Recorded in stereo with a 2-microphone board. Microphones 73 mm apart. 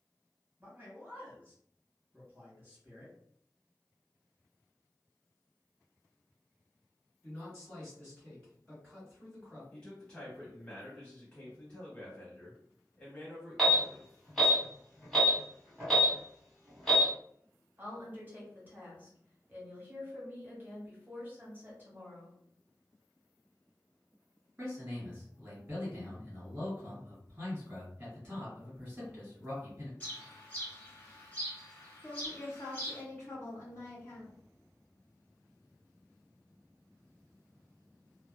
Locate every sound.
0.6 s a man speaking: 25° right (ahead or behind), 1.7 m
7.2 s a man speaking: 15° left (ahead or behind), 1.6 m
9.7 s a man speaking: 10° left (ahead or behind), 1.0 m
13.6 s an alarm: 5° left (ahead or behind), 1.4 m
17.8 s a woman speaking: 25° right (ahead or behind), 1.1 m
24.6 s a man speaking: 25° right (ahead or behind), 1.7 m
30.0 s a bird: 20° left (ahead or behind), 1.5 m
32.0 s a woman speaking: 25° left (ahead or behind), 1.3 m